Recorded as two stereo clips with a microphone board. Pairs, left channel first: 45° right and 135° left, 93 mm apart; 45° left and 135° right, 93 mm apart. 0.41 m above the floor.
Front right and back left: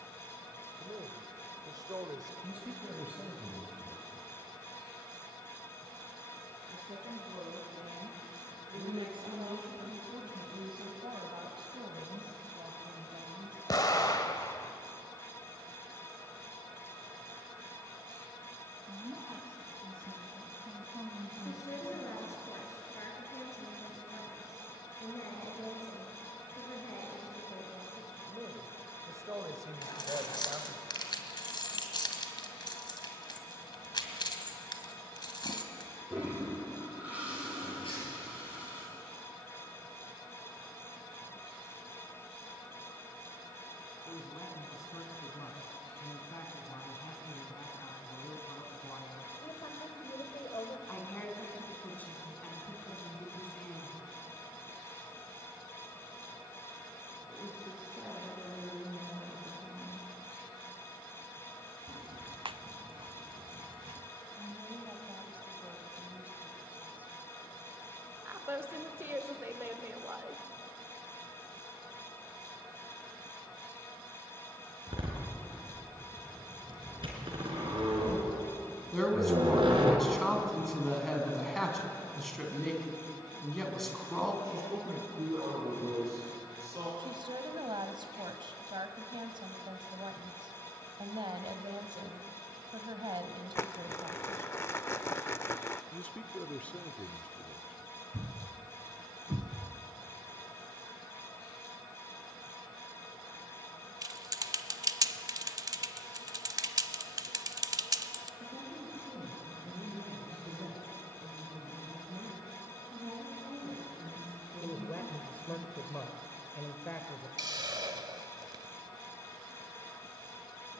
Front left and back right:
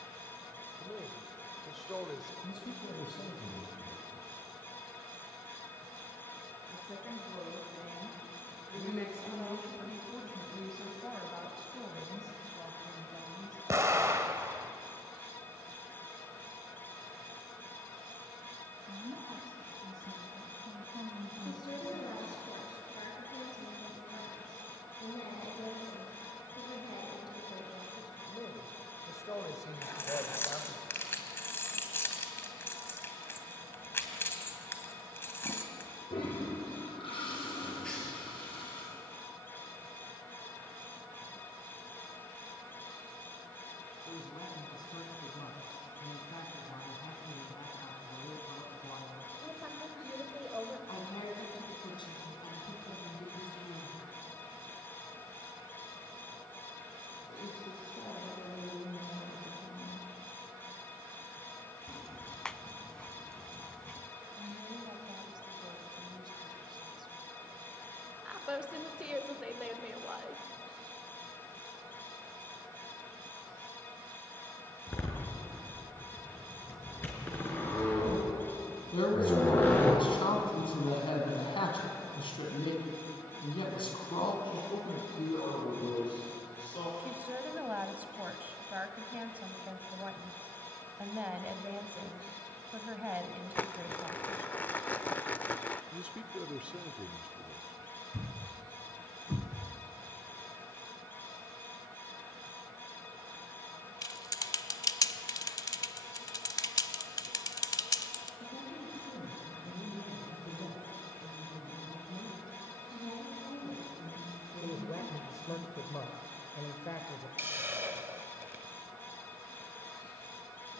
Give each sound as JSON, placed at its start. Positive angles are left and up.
{"t": 0.8, "sound": "a man speaking", "azimuth_deg": 135, "distance_m": 1.4}
{"t": 2.4, "sound": "a man speaking", "azimuth_deg": 65, "distance_m": 2.0}
{"t": 6.7, "sound": "a woman speaking", "azimuth_deg": 110, "distance_m": 5.5}
{"t": 8.7, "sound": "a woman speaking", "azimuth_deg": 130, "distance_m": 2.5}
{"t": 13.7, "sound": "an explosion", "azimuth_deg": -85, "distance_m": 1.5}
{"t": 18.9, "sound": "a woman speaking", "azimuth_deg": -170, "distance_m": 2.5}
{"t": 21.4, "sound": "a woman speaking", "azimuth_deg": 10, "distance_m": 6.0}
{"t": 28.3, "sound": "a man speaking", "azimuth_deg": 90, "distance_m": 2.0}
{"t": 29.8, "sound": "keys jangling", "azimuth_deg": -15, "distance_m": 2.0}
{"t": 36.1, "sound": "a toilet flushing", "azimuth_deg": 60, "distance_m": 7.0}
{"t": 37.8, "sound": "tearing paper", "azimuth_deg": -35, "distance_m": 9.0}
{"t": 44.0, "sound": "a man speaking", "azimuth_deg": 10, "distance_m": 3.5}
{"t": 49.4, "sound": "a woman speaking", "azimuth_deg": -55, "distance_m": 2.0}
{"t": 50.9, "sound": "a woman speaking", "azimuth_deg": 25, "distance_m": 4.5}
{"t": 57.3, "sound": "a woman speaking", "azimuth_deg": 55, "distance_m": 5.5}
{"t": 61.9, "sound": "ticking", "azimuth_deg": 125, "distance_m": 0.5}
{"t": 64.4, "sound": "a woman speaking", "azimuth_deg": -155, "distance_m": 3.0}
{"t": 68.2, "sound": "a woman speaking", "azimuth_deg": 160, "distance_m": 1.5}
{"t": 74.9, "sound": "a door slam", "azimuth_deg": 115, "distance_m": 4.5}
{"t": 78.9, "sound": "a man speaking", "azimuth_deg": 40, "distance_m": 4.0}
{"t": 84.4, "sound": "a man speaking", "azimuth_deg": 75, "distance_m": 8.5}
{"t": 87.0, "sound": "a woman speaking", "azimuth_deg": 160, "distance_m": 2.0}
{"t": 93.5, "sound": "crumpling", "azimuth_deg": -5, "distance_m": 0.6}
{"t": 95.9, "sound": "a man speaking", "azimuth_deg": -85, "distance_m": 0.8}
{"t": 98.1, "sound": "a thud", "azimuth_deg": 170, "distance_m": 0.8}
{"t": 104.0, "sound": "typing on a keyboard", "azimuth_deg": 90, "distance_m": 0.8}
{"t": 108.4, "sound": "a woman speaking", "azimuth_deg": 70, "distance_m": 7.0}
{"t": 114.6, "sound": "a man speaking", "azimuth_deg": 15, "distance_m": 1.5}
{"t": 117.4, "sound": "a hiss", "azimuth_deg": 165, "distance_m": 0.9}